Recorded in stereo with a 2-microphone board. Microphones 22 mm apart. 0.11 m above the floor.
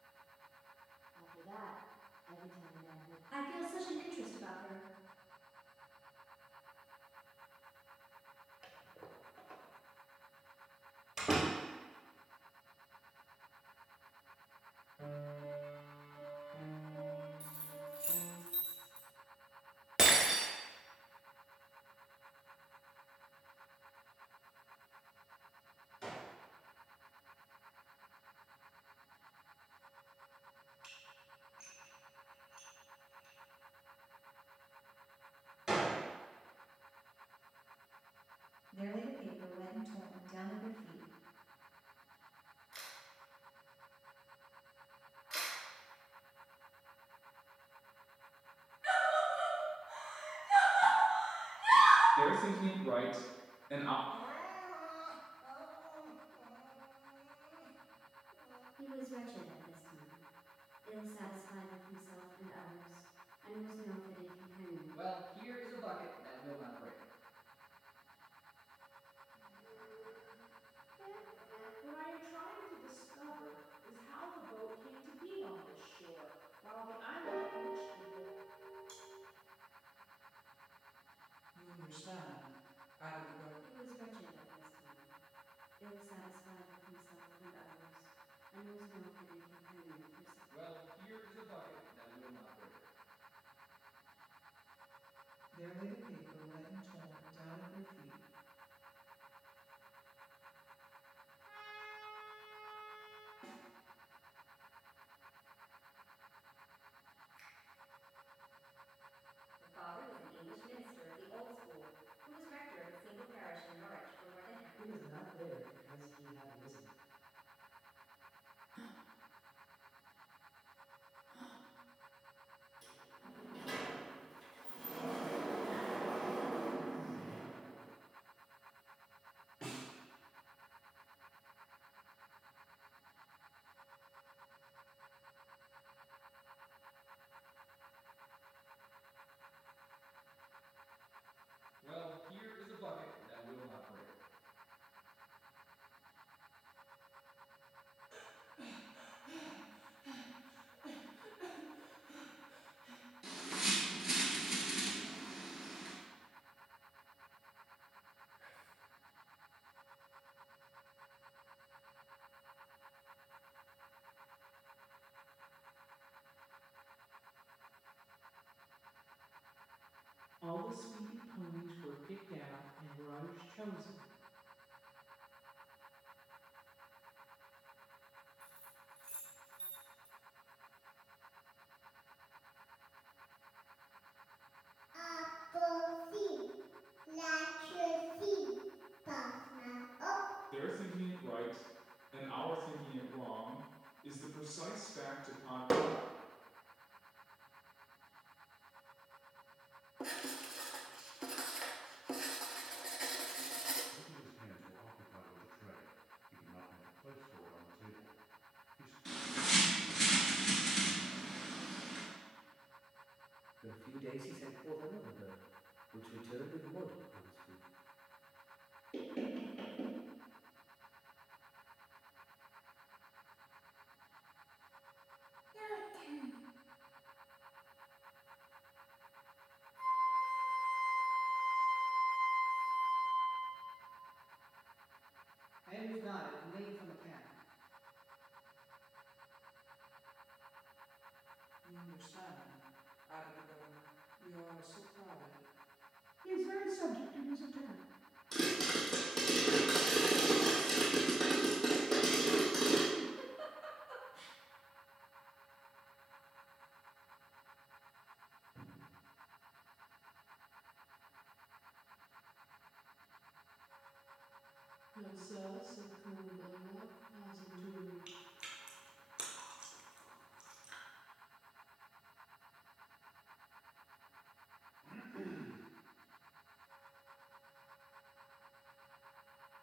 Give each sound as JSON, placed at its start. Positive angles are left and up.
{"t": 1.1, "sound": "a woman speaking", "side_deg": -5, "distance_m": 1.8}
{"t": 3.3, "sound": "a woman speaking", "side_deg": -10, "distance_m": 1.7}
{"t": 8.6, "sound": "a toilet flushing", "side_deg": -40, "distance_m": 0.6}
{"t": 11.2, "sound": "a door slam", "side_deg": -10, "distance_m": 1.5}
{"t": 15.0, "sound": "a piano", "side_deg": -30, "distance_m": 1.2}
{"t": 17.4, "sound": "keys jangling", "side_deg": -30, "distance_m": 1.2}
{"t": 20.0, "sound": "breaking glass", "side_deg": -20, "distance_m": 0.8}
{"t": 26.0, "sound": "a gunshot", "side_deg": 15, "distance_m": 1.4}
{"t": 30.8, "sound": "dishes clattering", "side_deg": -25, "distance_m": 1.3}
{"t": 35.7, "sound": "a gunshot", "side_deg": -25, "distance_m": 1.4}
{"t": 38.7, "sound": "a woman speaking", "side_deg": 25, "distance_m": 1.8}
{"t": 42.7, "sound": "a camera shutter", "side_deg": 15, "distance_m": 0.9}
{"t": 45.3, "sound": "a camera shutter", "side_deg": 10, "distance_m": 1.7}
{"t": 48.8, "sound": "a scream", "side_deg": -25, "distance_m": 1.3}
{"t": 52.2, "sound": "a man speaking", "side_deg": 20, "distance_m": 1.3}
{"t": 54.1, "sound": "crying", "side_deg": 35, "distance_m": 1.1}
{"t": 58.8, "sound": "a woman speaking", "side_deg": 25, "distance_m": 1.7}
{"t": 64.9, "sound": "a man speaking", "side_deg": -30, "distance_m": 1.5}
{"t": 69.3, "sound": "a squeak", "side_deg": 60, "distance_m": 0.6}
{"t": 71.8, "sound": "a woman speaking", "side_deg": 20, "distance_m": 1.7}
{"t": 77.2, "sound": "a piano", "side_deg": 20, "distance_m": 1.6}
{"t": 78.9, "sound": "chewing", "side_deg": 40, "distance_m": 1.1}
{"t": 81.5, "sound": "a woman speaking", "side_deg": 30, "distance_m": 1.8}
{"t": 83.6, "sound": "a woman speaking", "side_deg": -15, "distance_m": 1.2}
{"t": 90.5, "sound": "a man speaking", "side_deg": 35, "distance_m": 1.5}
{"t": 95.5, "sound": "a woman speaking", "side_deg": 20, "distance_m": 1.5}
{"t": 101.5, "sound": "a trumpet", "side_deg": -5, "distance_m": 0.8}
{"t": 103.4, "sound": "a snare drum", "side_deg": 15, "distance_m": 1.3}
{"t": 107.4, "sound": "a finger snap", "side_deg": -20, "distance_m": 1.5}
{"t": 109.6, "sound": "a woman speaking", "side_deg": -5, "distance_m": 1.6}
{"t": 114.8, "sound": "a man speaking", "side_deg": 5, "distance_m": 1.6}
{"t": 118.8, "sound": "a gasp", "side_deg": 0, "distance_m": 0.5}
{"t": 122.8, "sound": "a sliding door", "side_deg": 0, "distance_m": 0.7}
{"t": 129.6, "sound": "a snare drum", "side_deg": 20, "distance_m": 1.6}
{"t": 141.8, "sound": "a man speaking", "side_deg": -25, "distance_m": 1.7}
{"t": 148.1, "sound": "breathing", "side_deg": 20, "distance_m": 1.6}
{"t": 153.2, "sound": "a bird", "side_deg": -15, "distance_m": 1.0}
{"t": 158.4, "sound": "whispering", "side_deg": -20, "distance_m": 1.1}
{"t": 170.4, "sound": "a woman speaking", "side_deg": 0, "distance_m": 1.8}
{"t": 178.4, "sound": "keys jangling", "side_deg": 35, "distance_m": 2.0}
{"t": 184.9, "sound": "singing", "side_deg": 45, "distance_m": 1.4}
{"t": 190.5, "sound": "a man speaking", "side_deg": 0, "distance_m": 1.8}
{"t": 195.7, "sound": "hammering", "side_deg": -10, "distance_m": 0.5}
{"t": 200.0, "sound": "writing", "side_deg": -30, "distance_m": 0.5}
{"t": 203.9, "sound": "a man speaking", "side_deg": -25, "distance_m": 1.5}
{"t": 209.1, "sound": "a bird", "side_deg": 15, "distance_m": 1.2}
{"t": 213.6, "sound": "a man speaking", "side_deg": 10, "distance_m": 1.1}
{"t": 218.9, "sound": "knocking", "side_deg": 30, "distance_m": 1.3}
{"t": 225.5, "sound": "a child speaking", "side_deg": 10, "distance_m": 1.0}
{"t": 229.8, "sound": "a flute", "side_deg": 25, "distance_m": 0.9}
{"t": 235.7, "sound": "a man speaking", "side_deg": 25, "distance_m": 1.8}
{"t": 241.6, "sound": "a woman speaking", "side_deg": -10, "distance_m": 1.0}
{"t": 246.2, "sound": "a man speaking", "side_deg": 20, "distance_m": 1.1}
{"t": 248.3, "sound": "a pop", "side_deg": 10, "distance_m": 1.1}
{"t": 253.0, "sound": "a giggle", "side_deg": -10, "distance_m": 1.2}
{"t": 258.6, "sound": "a cupboard door", "side_deg": 30, "distance_m": 1.8}
{"t": 264.9, "sound": "a woman speaking", "side_deg": -10, "distance_m": 1.7}
{"t": 268.1, "sound": "chewing", "side_deg": -45, "distance_m": 0.7}
{"t": 274.8, "sound": "throat clearing", "side_deg": 10, "distance_m": 1.9}